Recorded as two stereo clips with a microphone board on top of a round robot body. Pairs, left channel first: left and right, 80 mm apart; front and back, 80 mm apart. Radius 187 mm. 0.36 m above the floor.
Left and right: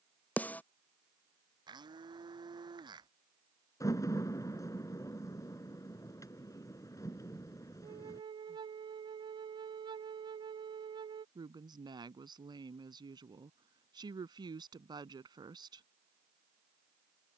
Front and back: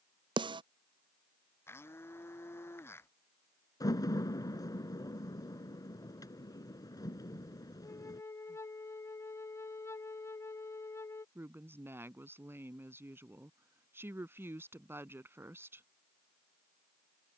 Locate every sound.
0.4 s a snare drum: 160° left
1.7 s a blender: 60° right
3.8 s a door slam: 40° left
7.8 s a flute: 60° right
11.3 s a woman speaking: 120° right